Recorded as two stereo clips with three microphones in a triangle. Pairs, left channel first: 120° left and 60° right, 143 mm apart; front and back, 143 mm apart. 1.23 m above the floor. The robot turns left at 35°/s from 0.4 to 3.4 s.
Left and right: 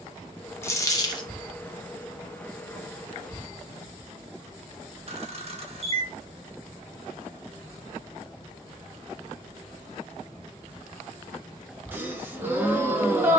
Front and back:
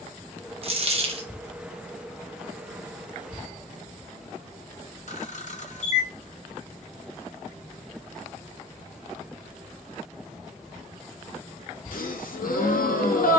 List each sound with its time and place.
0.6 s a dropped coin: 175° right, 0.6 m; by 1.3 s 165° left, 0.6 m
5.1 s a camera shutter: 20° right, 0.8 m
11.9 s a gasp: 15° left, 0.6 m